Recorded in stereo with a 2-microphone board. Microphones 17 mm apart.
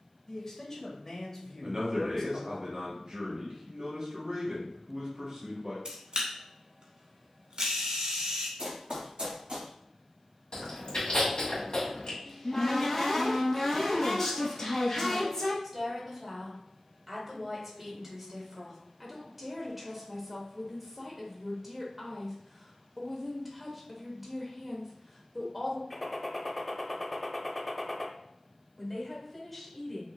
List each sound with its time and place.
0.3 s a man speaking: 20° left (ahead or behind), 1.5 m
1.6 s a man speaking: 50° right (ahead or behind), 1.4 m
5.8 s a camera shutter: 55° right (ahead or behind), 1.2 m
8.6 s running footsteps: 80° right, 1.9 m; by 9.7 s 75° right (ahead or behind), 1.5 m
10.5 s chewing: 45° left (ahead or behind), 2 m
12.2 s a cupboard door: 25° left (ahead or behind), 1.2 m
15.6 s a woman speaking: 20° right (ahead or behind), 1.4 m
19.0 s a woman speaking: 15° right (ahead or behind), 0.8 m
25.9 s a gunshot: centre (ahead or behind), 0.5 m
28.8 s a woman speaking: 5° left (ahead or behind), 1.1 m